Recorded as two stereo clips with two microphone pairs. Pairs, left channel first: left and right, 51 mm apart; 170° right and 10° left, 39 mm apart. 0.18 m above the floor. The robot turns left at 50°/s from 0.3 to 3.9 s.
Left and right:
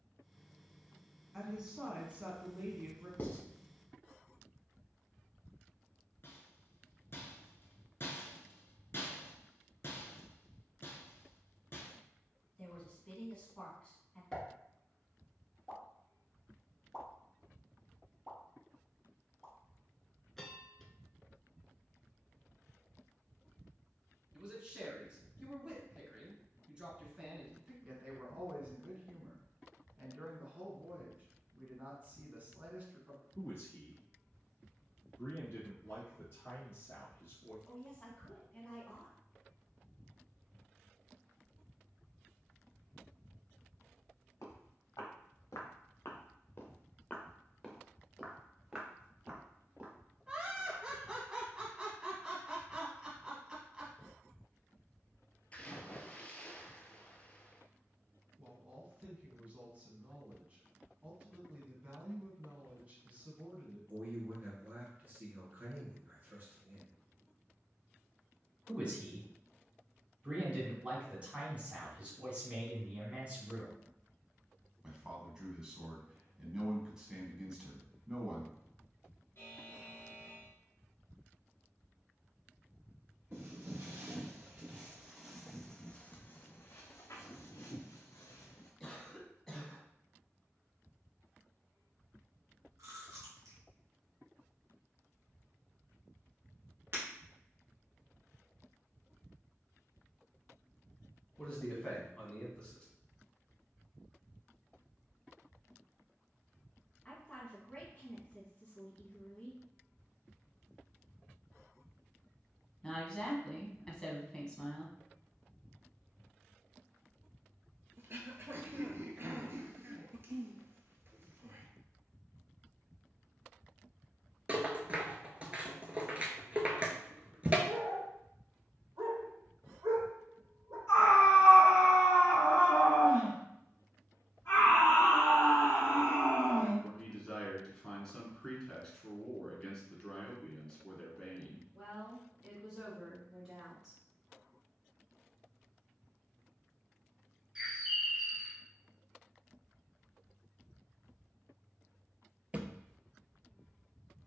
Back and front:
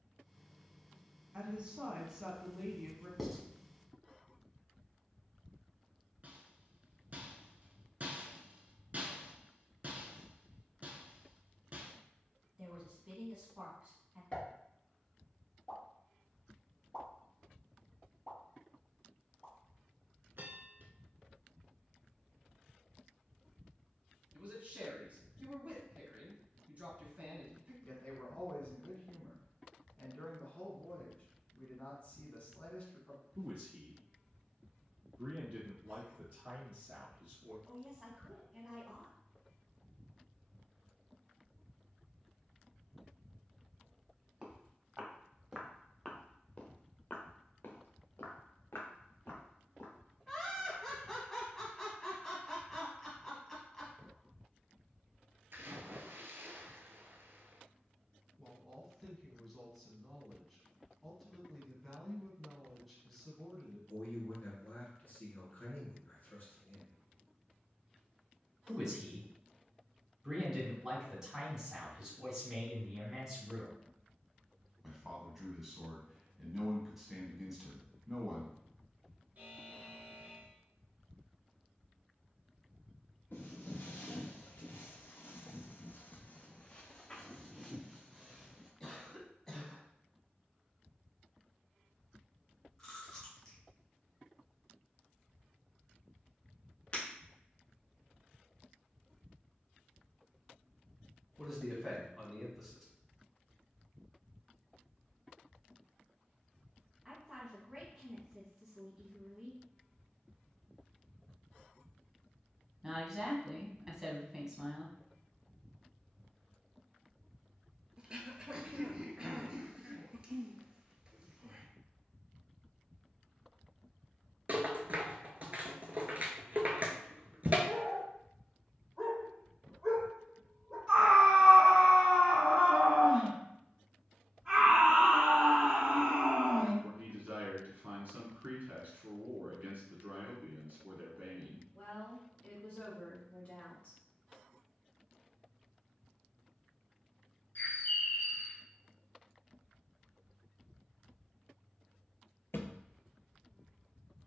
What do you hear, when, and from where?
1.3 s a woman speaking: 15° right, 1.2 m; by 3.1 s 100° right, 1.2 m
3.2 s writing: 100° left, 0.7 m; by 3.4 s 90° left, 0.7 m
6.2 s a rattle: 55° left, 0.8 m
12.6 s a woman speaking: 35° left, 1.5 m
14.3 s a pop: 155° left, 1.1 m
20.4 s a bell: 5° left, 0.6 m
24.3 s a man speaking: 25° right, 1.6 m
27.8 s a man speaking: 135° right, 1.3 m
33.4 s a man speaking: 45° left, 1.6 m
37.7 s a woman speaking: 65° left, 1.4 m
44.4 s footsteps: 85° left, 2.0 m; by 49.9 s 150° right, 2.5 m
50.3 s laughter: 120° right, 1.0 m
55.5 s a splash: 25° left, 0.6 m
58.4 s a man speaking: 85° right, 1.2 m
63.9 s a man speaking: 140° right, 1.7 m
68.7 s a man speaking: 50° right, 1.9 m
74.8 s a man speaking: 55° right, 1.0 m
79.3 s a buzzer: 50° left, 1.3 m
83.3 s footsteps: 135° right, 1.5 m; by 88.7 s 95° left, 1.6 m
88.8 s a cough: 155° left, 1.0 m
92.8 s chewing: 95° right, 2 m
96.9 s breaking glass: 120° right, 1.4 m
101.4 s a man speaking: 100° left, 1.3 m
107.0 s a woman speaking: 50° left, 1.4 m
112.8 s a woman speaking: 50° left, 1.0 m
118.0 s throat clearing: 55° right, 0.8 m
124.5 s a rattle: 35° right, 0.7 m
127.7 s a dog barking: 80° right, 1.5 m
130.9 s a scream: 70° left, 2 m
136.8 s a man speaking: 15° left, 1.6 m
141.7 s a woman speaking: 165° right, 1.6 m
147.6 s a bird: 165° right, 1.1 m
152.5 s a thud: 150° right, 0.5 m